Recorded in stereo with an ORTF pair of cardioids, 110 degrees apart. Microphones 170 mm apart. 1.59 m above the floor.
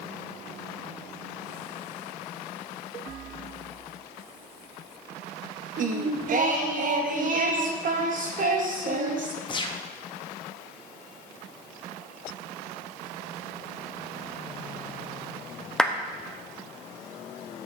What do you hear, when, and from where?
5.8 s singing: 50° right, 0.7 m
9.5 s a gunshot: 25° left, 0.7 m
15.8 s a clap: 5° left, 0.7 m